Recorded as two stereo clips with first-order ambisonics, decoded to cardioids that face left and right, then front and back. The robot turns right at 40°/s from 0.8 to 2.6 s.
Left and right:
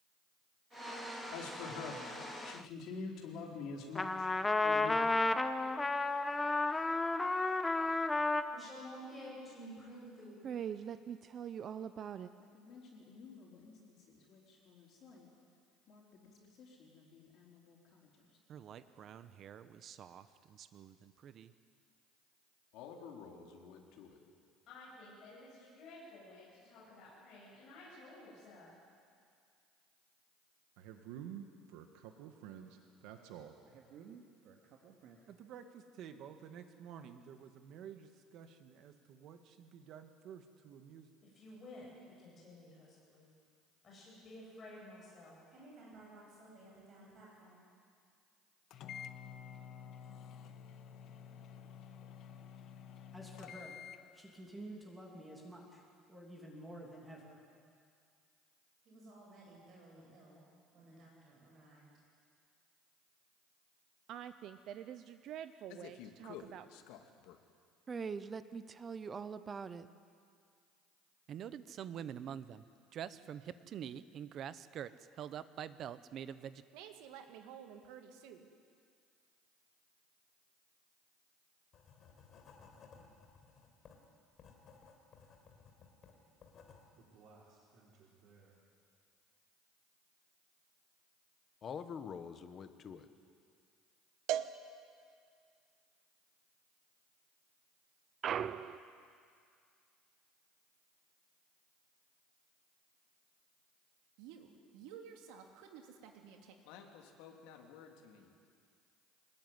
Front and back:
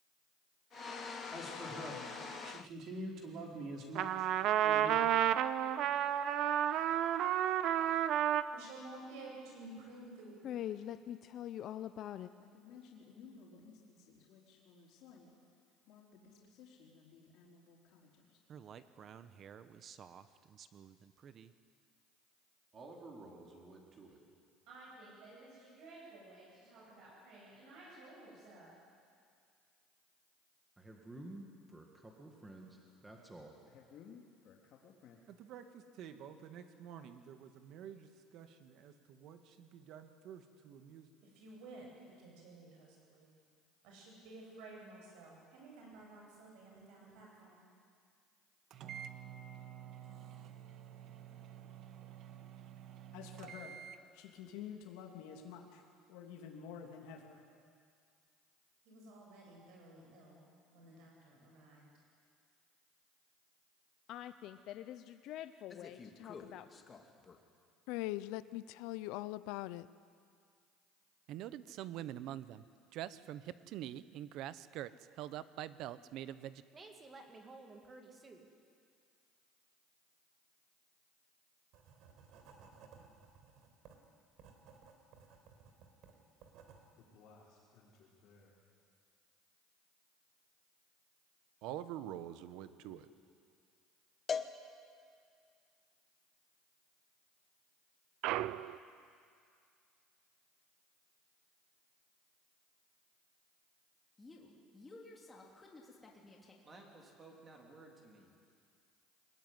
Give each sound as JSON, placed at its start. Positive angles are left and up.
{"t": 1.3, "sound": "a man speaking", "azimuth_deg": 80, "distance_m": 4.5}
{"t": 4.0, "sound": "a trumpet", "azimuth_deg": 170, "distance_m": 0.7}
{"t": 8.5, "sound": "a woman speaking", "azimuth_deg": 175, "distance_m": 9.5}
{"t": 10.4, "sound": "a woman speaking", "azimuth_deg": -40, "distance_m": 0.5}
{"t": 12.4, "sound": "a woman speaking", "azimuth_deg": 40, "distance_m": 4.5}
{"t": 18.5, "sound": "a man speaking", "azimuth_deg": -135, "distance_m": 0.7}
{"t": 22.7, "sound": "a man speaking", "azimuth_deg": 115, "distance_m": 4.0}
{"t": 24.7, "sound": "a woman speaking", "azimuth_deg": 145, "distance_m": 9.0}
{"t": 30.8, "sound": "a man speaking", "azimuth_deg": -100, "distance_m": 1.8}
{"t": 33.6, "sound": "a man speaking", "azimuth_deg": -50, "distance_m": 2.0}
{"t": 35.3, "sound": "a man speaking", "azimuth_deg": -135, "distance_m": 1.7}
{"t": 41.2, "sound": "a woman speaking", "azimuth_deg": 155, "distance_m": 8.5}
{"t": 45.5, "sound": "a woman speaking", "azimuth_deg": -150, "distance_m": 10.0}
{"t": 48.7, "sound": "a microwave", "azimuth_deg": 135, "distance_m": 1.1}
{"t": 53.1, "sound": "a man speaking", "azimuth_deg": -5, "distance_m": 3.0}
{"t": 58.9, "sound": "a woman speaking", "azimuth_deg": -150, "distance_m": 9.5}
{"t": 64.1, "sound": "a woman speaking", "azimuth_deg": -45, "distance_m": 0.6}
{"t": 65.7, "sound": "a man speaking", "azimuth_deg": 70, "distance_m": 2.5}
{"t": 67.9, "sound": "a woman speaking", "azimuth_deg": -20, "distance_m": 0.8}
{"t": 71.3, "sound": "a man speaking", "azimuth_deg": -145, "distance_m": 0.8}
{"t": 76.7, "sound": "a woman speaking", "azimuth_deg": -110, "distance_m": 2.5}
{"t": 81.7, "sound": "writing", "azimuth_deg": 145, "distance_m": 3.0}
{"t": 87.0, "sound": "a man speaking", "azimuth_deg": -45, "distance_m": 5.0}
{"t": 91.6, "sound": "a man speaking", "azimuth_deg": 155, "distance_m": 1.2}
{"t": 94.3, "sound": "a cowbell", "azimuth_deg": -65, "distance_m": 0.9}
{"t": 98.2, "sound": "a clunk", "azimuth_deg": -150, "distance_m": 0.7}
{"t": 104.2, "sound": "a woman speaking", "azimuth_deg": -80, "distance_m": 3.0}
{"t": 106.7, "sound": "a man speaking", "azimuth_deg": 110, "distance_m": 3.5}